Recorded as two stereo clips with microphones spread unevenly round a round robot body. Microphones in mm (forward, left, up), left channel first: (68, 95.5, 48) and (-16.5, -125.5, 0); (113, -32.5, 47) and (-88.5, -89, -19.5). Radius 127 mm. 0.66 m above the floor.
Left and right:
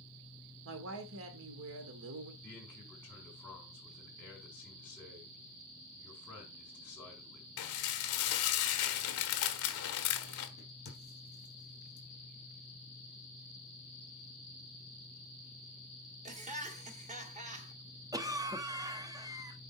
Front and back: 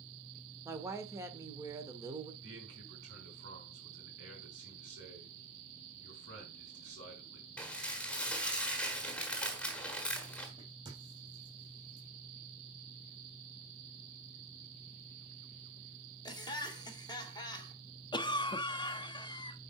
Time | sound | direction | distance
0.7 | a woman speaking | 95° right | 1.5 m
2.4 | a man speaking | 150° left | 5.5 m
7.6 | dishes clattering | 105° left | 1.2 m
10.6 | a crack | 120° left | 3.5 m
16.2 | laughter | 65° right | 2 m
18.1 | a cough | 65° right | 0.9 m